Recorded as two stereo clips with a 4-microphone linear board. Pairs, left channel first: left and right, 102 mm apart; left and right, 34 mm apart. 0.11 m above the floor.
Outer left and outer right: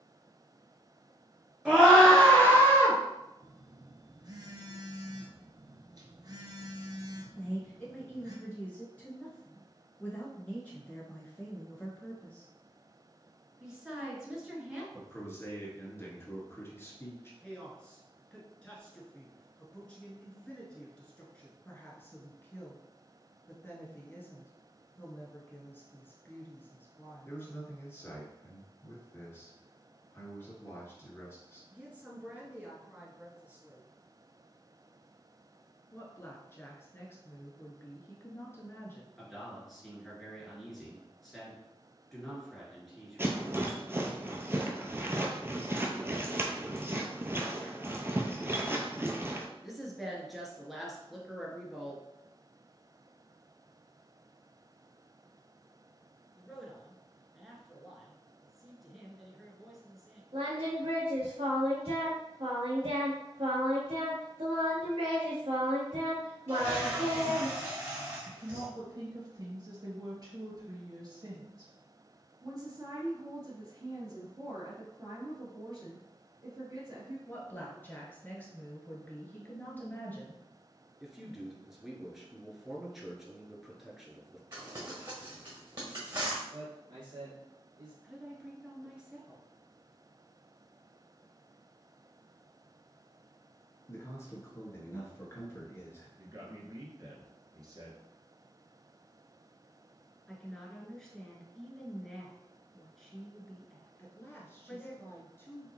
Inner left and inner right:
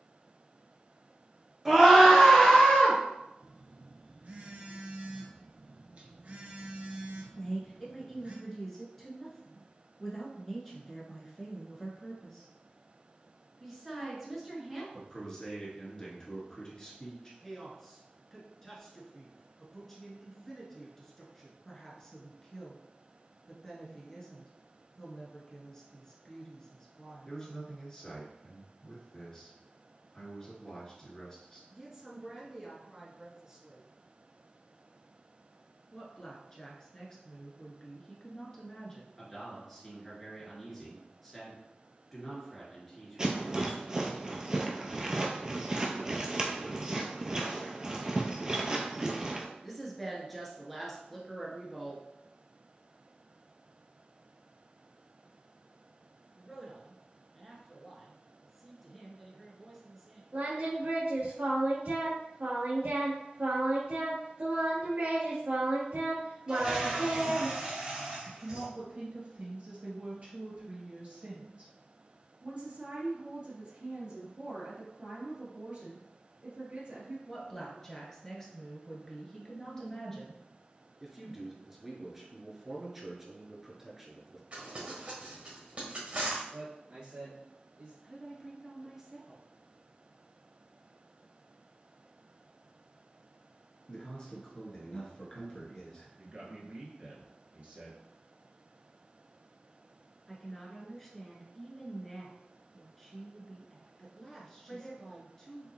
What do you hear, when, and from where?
1.6 s a scream: 10° right (ahead or behind), 1.2 m; by 3.0 s 30° left (ahead or behind), 1.2 m
3.4 s a phone buzzing: 45° right (ahead or behind), 0.8 m
7.4 s a woman speaking: 15° left (ahead or behind), 1.2 m
13.6 s a woman speaking: 5° right (ahead or behind), 1.2 m
14.9 s a man speaking: 25° left (ahead or behind), 1.3 m
17.4 s a man speaking: 10° left (ahead or behind), 1.1 m
21.6 s a woman speaking: 20° left (ahead or behind), 1.1 m
27.2 s a man speaking: 25° left (ahead or behind), 1.7 m
31.7 s a woman speaking: 15° right (ahead or behind), 1.1 m
35.9 s a woman speaking: 25° left (ahead or behind), 1.1 m
39.2 s a man speaking: centre (ahead or behind), 1.6 m
43.2 s a rattle: 25° right (ahead or behind), 0.7 m
49.6 s a woman speaking: centre (ahead or behind), 1.2 m
56.4 s a man speaking: centre (ahead or behind), 1.2 m
60.3 s singing: 65° right (ahead or behind), 2.5 m
66.5 s a toilet flushing: 25° right (ahead or behind), 2.5 m
68.2 s a woman speaking: 40° right (ahead or behind), 1.8 m
72.4 s a woman speaking: 40° right (ahead or behind), 2 m
77.3 s a woman speaking: 20° left (ahead or behind), 1.5 m
81.0 s a man speaking: 5° right (ahead or behind), 1.2 m
84.5 s crumpling: 40° right (ahead or behind), 2 m
86.5 s a man speaking: 55° right (ahead or behind), 2.0 m
88.0 s a woman speaking: 10° right (ahead or behind), 1.3 m
93.9 s a man speaking: 30° left (ahead or behind), 1.2 m
96.2 s a man speaking: 40° right (ahead or behind), 1.6 m
100.3 s a woman speaking: 5° left (ahead or behind), 1.1 m
104.0 s a woman speaking: 25° left (ahead or behind), 1.2 m